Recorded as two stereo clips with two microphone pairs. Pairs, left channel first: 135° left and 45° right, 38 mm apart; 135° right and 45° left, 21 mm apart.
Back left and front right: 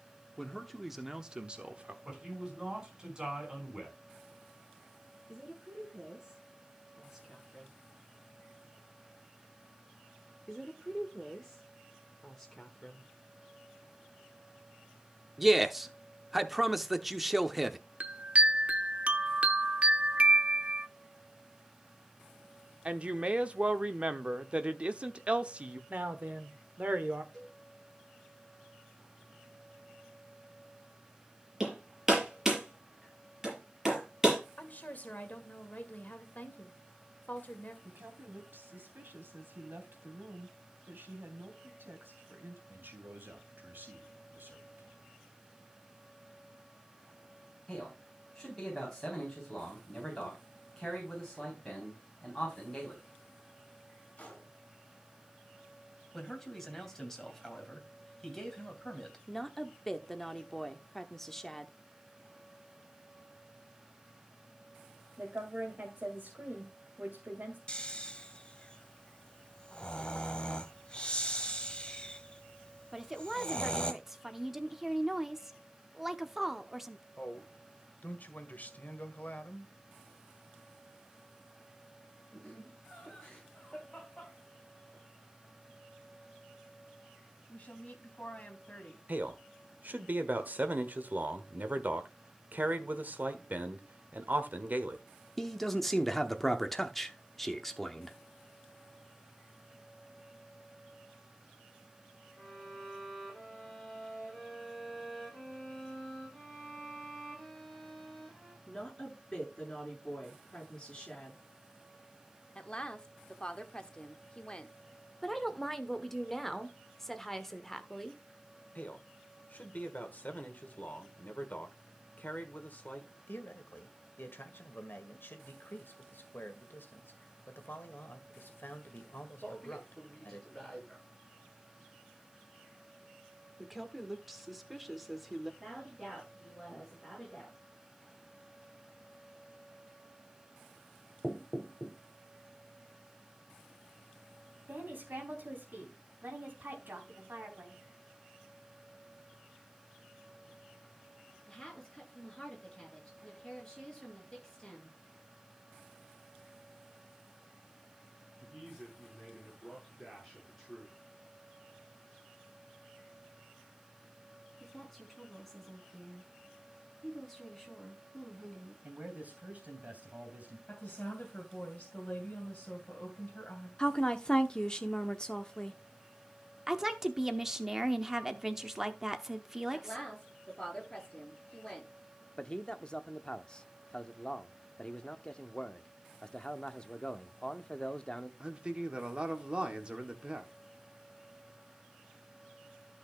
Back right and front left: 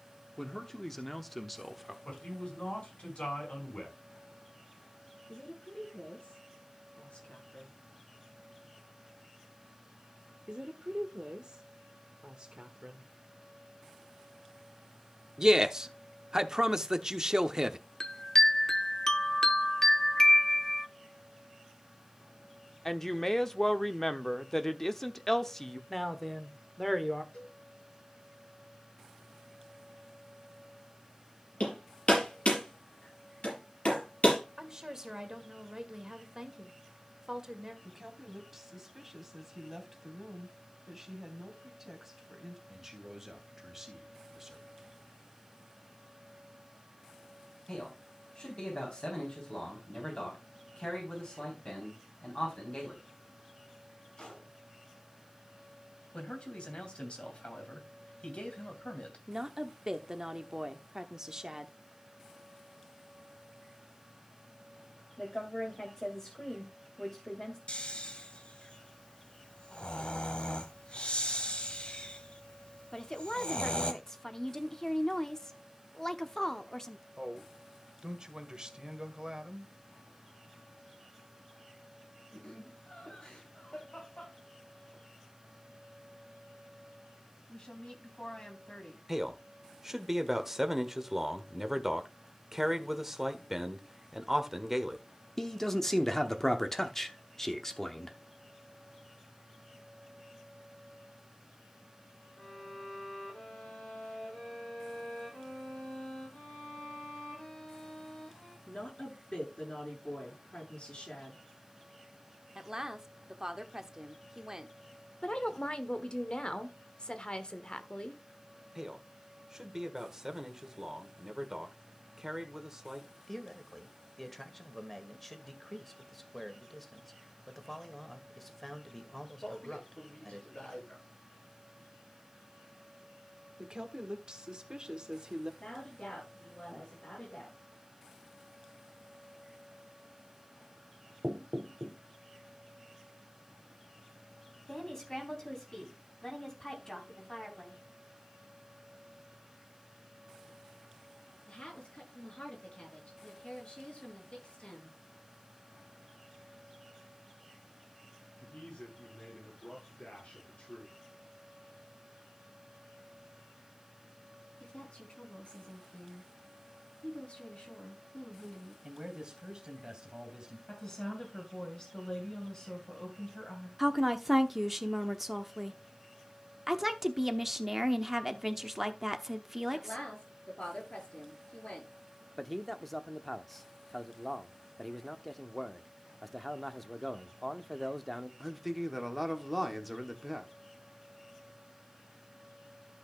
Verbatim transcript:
When Hercules announced himself, but he was not to die unwed. Is it a pretty place? asked Catherine. Is it a pretty place? asked Catherine. Yes, I promise that you shall have it. And you may as well remember that it isn't Elsie. Now then, there you are. I'm sure, sir, I don't know rightly how to thank you, faltered Ned. Catherine looked suspicious as he left the room, but she had no pretext for it. And she rose up to receive the servant. Hail should be about seven inches long, never docked, carried with a slight bend, and often gaily. When Hercules announced himself, however, he gave him a permit. Not a bit, the naughty boy, cried Missus Shadd. The covering acts as a screen, which prevents... But if it was a burglar, it's funny you didn't hear any noise. Like a fall or something. Oh, don't you understand, Uncle Adam? We shall meet before I am thirty. Hail should be about seven inches long, never docked, carried with a slight bend, and often gaily. He doesn't seem to have the proper touch, she explained. Not a bit, the naughty boy, cried Missus Shadd. At last, the father pressed him. He went. But I don't mind what we do now, said Hyacinth happily. Hail should be about seven inches long, never docked, carried with a slight... Theoretically, the attraction of a magnet should decrease with the square of the distance, but the falling off is found to be almost abrupt. And it... The Kelpie looked suspicious as he left. Without a doubt, he was, without a doubt. Then he scrambled to his feet, letting his pipe drop in the fireplace. The hat was cut from the heart of the cabbage, and a pair of shoes from the fixed stem. These if we made an abrupt dash of the truth. If that's your trouble, says Elfman, you go straight ashore. Mm-hmm. And where this first and best of all wisdom. At the sound of her voice, the lady on the sofa opened her eyes. How can I thank you? She murmured softly. I'd like to be a missionary and have adventures like that, said Felix. At last, the father pressed him. He went. But he that was up in the palace felt it long that he was not getting word as to how matters were going on for those down in... I'm thinking that a lot of lions are in the path.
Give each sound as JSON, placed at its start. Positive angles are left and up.
{"t": 0.4, "sound": "a man speaking", "azimuth_deg": -160, "distance_m": 1.0}
{"t": 2.0, "sound": "a man speaking", "azimuth_deg": -115, "distance_m": 5.5}
{"t": 5.3, "sound": "a woman speaking", "azimuth_deg": -125, "distance_m": 5.0}
{"t": 10.5, "sound": "a woman speaking", "azimuth_deg": 55, "distance_m": 1.1}
{"t": 15.4, "sound": "a man speaking", "azimuth_deg": 30, "distance_m": 0.7}
{"t": 18.0, "sound": "a chime", "azimuth_deg": -80, "distance_m": 0.5}
{"t": 22.9, "sound": "a woman speaking", "azimuth_deg": -70, "distance_m": 0.8}
{"t": 25.9, "sound": "a man speaking", "azimuth_deg": -45, "distance_m": 1.2}
{"t": 27.3, "sound": "a cowbell", "azimuth_deg": -140, "distance_m": 9.0}
{"t": 31.6, "sound": "hammering", "azimuth_deg": -125, "distance_m": 5.5}
{"t": 34.6, "sound": "a woman speaking", "azimuth_deg": 100, "distance_m": 1.9}
{"t": 37.8, "sound": "a woman speaking", "azimuth_deg": -30, "distance_m": 3.0}
{"t": 42.7, "sound": "a man speaking", "azimuth_deg": -30, "distance_m": 3.5}
{"t": 47.7, "sound": "a man speaking", "azimuth_deg": -150, "distance_m": 4.5}
{"t": 54.2, "sound": "a gunshot", "azimuth_deg": -175, "distance_m": 4.5}
{"t": 56.1, "sound": "a man speaking", "azimuth_deg": -145, "distance_m": 3.0}
{"t": 59.3, "sound": "a woman speaking", "azimuth_deg": 60, "distance_m": 0.9}
{"t": 65.2, "sound": "a woman speaking", "azimuth_deg": -80, "distance_m": 2.5}
{"t": 67.7, "sound": "snoring", "azimuth_deg": -165, "distance_m": 1.2}
{"t": 72.9, "sound": "a woman speaking", "azimuth_deg": -115, "distance_m": 0.8}
{"t": 77.2, "sound": "a man speaking", "azimuth_deg": 95, "distance_m": 1.6}
{"t": 82.3, "sound": "laughter", "azimuth_deg": -145, "distance_m": 4.5}
{"t": 87.5, "sound": "a woman speaking", "azimuth_deg": -175, "distance_m": 3.0}
{"t": 89.1, "sound": "a man speaking", "azimuth_deg": -25, "distance_m": 1.3}
{"t": 95.4, "sound": "a man speaking", "azimuth_deg": -150, "distance_m": 0.9}
{"t": 102.4, "sound": "a violin", "azimuth_deg": -145, "distance_m": 9.0}
{"t": 108.7, "sound": "a woman speaking", "azimuth_deg": -160, "distance_m": 6.0}
{"t": 112.5, "sound": "a woman speaking", "azimuth_deg": 85, "distance_m": 1.1}
{"t": 115.2, "sound": "a woman speaking", "azimuth_deg": -145, "distance_m": 1.1}
{"t": 118.8, "sound": "a man speaking", "azimuth_deg": 105, "distance_m": 1.6}
{"t": 123.3, "sound": "a man speaking", "azimuth_deg": 145, "distance_m": 1.8}
{"t": 129.4, "sound": "a man speaking", "azimuth_deg": -145, "distance_m": 9.0}
{"t": 133.6, "sound": "a woman speaking", "azimuth_deg": 35, "distance_m": 1.6}
{"t": 135.6, "sound": "a woman speaking", "azimuth_deg": -130, "distance_m": 6.5}
{"t": 141.2, "sound": "knocking", "azimuth_deg": 65, "distance_m": 1.3}
{"t": 144.7, "sound": "a woman speaking", "azimuth_deg": -75, "distance_m": 3.5}
{"t": 151.5, "sound": "a woman speaking", "azimuth_deg": -150, "distance_m": 6.5}
{"t": 158.4, "sound": "a man speaking", "azimuth_deg": -145, "distance_m": 6.0}
{"t": 164.6, "sound": "a woman speaking", "azimuth_deg": -140, "distance_m": 4.5}
{"t": 168.8, "sound": "a man speaking", "azimuth_deg": -5, "distance_m": 3.0}
{"t": 170.7, "sound": "a woman speaking", "azimuth_deg": -165, "distance_m": 3.0}
{"t": 173.8, "sound": "a woman speaking", "azimuth_deg": 110, "distance_m": 0.8}
{"t": 176.7, "sound": "a woman speaking", "azimuth_deg": 5, "distance_m": 0.9}
{"t": 179.7, "sound": "a woman speaking", "azimuth_deg": -155, "distance_m": 7.0}
{"t": 182.4, "sound": "a man speaking", "azimuth_deg": 150, "distance_m": 0.7}
{"t": 188.4, "sound": "a man speaking", "azimuth_deg": -40, "distance_m": 1.3}